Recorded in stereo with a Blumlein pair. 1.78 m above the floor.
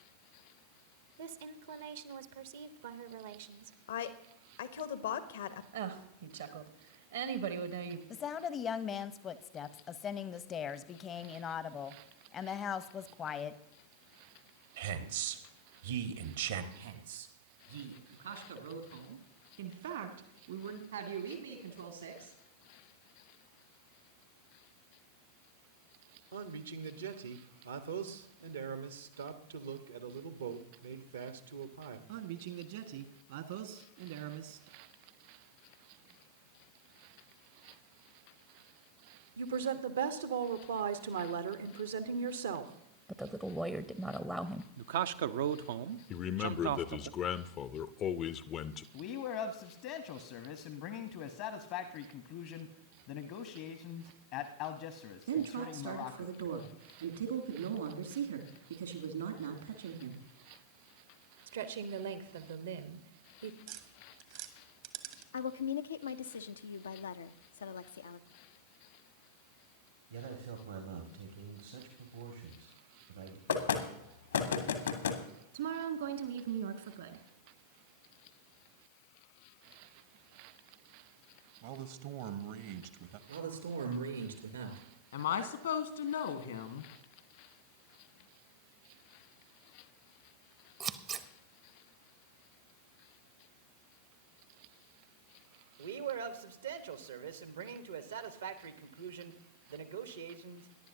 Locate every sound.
1.2 s a woman speaking: 60° right, 1.1 m
3.9 s a woman speaking: 60° left, 1.0 m
5.7 s a woman speaking: 65° right, 1.5 m
8.1 s a woman speaking: 25° left, 0.8 m
14.8 s a woman speaking: 60° right, 1.4 m
16.8 s a woman speaking: 65° right, 1.8 m
18.1 s a man speaking: 70° right, 2.5 m
19.6 s a woman speaking: 60° right, 1.7 m
20.9 s a woman speaking: 65° right, 2 m
26.3 s a man speaking: 70° right, 1.3 m
32.1 s a man speaking: 55° right, 1.6 m
39.4 s a woman speaking: 65° right, 1.1 m
43.1 s a woman speaking: straight ahead, 0.7 m
44.8 s a man speaking: 60° right, 0.7 m
46.1 s a man speaking: 35° left, 0.6 m
48.9 s a man speaking: 45° left, 1.0 m
55.3 s a woman speaking: 65° right, 2.5 m
61.5 s a woman speaking: 65° right, 1.3 m
63.7 s tapping: 45° right, 1.2 m
65.3 s a woman speaking: 65° left, 0.6 m
70.1 s a man speaking: 70° right, 1.7 m
73.5 s knocking: 65° left, 1.4 m
75.5 s a woman speaking: 60° right, 2.0 m
81.6 s a man speaking: 50° right, 1.2 m
83.3 s a man speaking: 70° right, 3 m
85.1 s a woman speaking: 60° left, 1.4 m
90.8 s scissors: 25° right, 0.8 m
95.8 s a man speaking: 70° right, 1.4 m